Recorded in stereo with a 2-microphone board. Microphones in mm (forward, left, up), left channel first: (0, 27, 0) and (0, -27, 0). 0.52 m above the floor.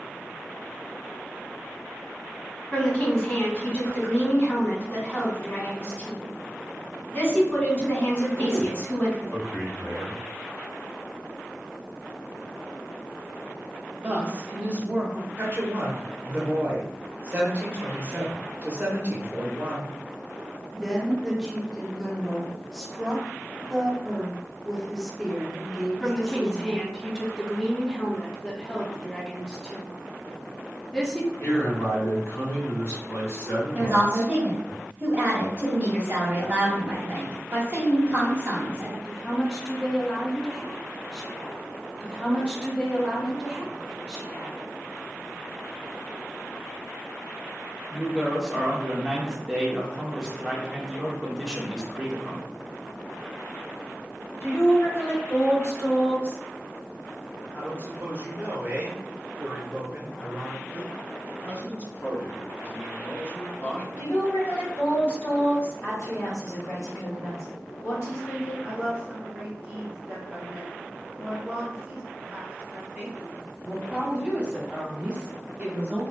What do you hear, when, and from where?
2.7 s a woman speaking: 40° left (ahead or behind), 1.9 m
8.3 s a man speaking: 60° left (ahead or behind), 1.9 m
14.0 s a woman speaking: 25° right (ahead or behind), 0.7 m
15.4 s a woman speaking: 30° right (ahead or behind), 0.8 m
20.7 s a woman speaking: 5° right (ahead or behind), 0.9 m
26.0 s a woman speaking: 10° left (ahead or behind), 0.6 m
31.4 s a man speaking: 55° left (ahead or behind), 1.9 m
33.8 s a woman speaking: 30° right (ahead or behind), 1.3 m
39.0 s a woman speaking: 10° left (ahead or behind), 1.5 m
42.0 s a woman speaking: 20° left (ahead or behind), 1.0 m
47.9 s a woman speaking: 10° right (ahead or behind), 0.9 m
54.4 s a woman speaking: 45° left (ahead or behind), 1.7 m
57.5 s a man speaking: 25° right (ahead or behind), 0.8 m
61.2 s a man speaking: 30° left (ahead or behind), 0.7 m
64.0 s a woman speaking: 40° left (ahead or behind), 1.4 m
65.8 s a woman speaking: 65° left (ahead or behind), 1.9 m
68.6 s a woman speaking: 25° right (ahead or behind), 1.2 m
73.6 s a woman speaking: 20° right (ahead or behind), 1.1 m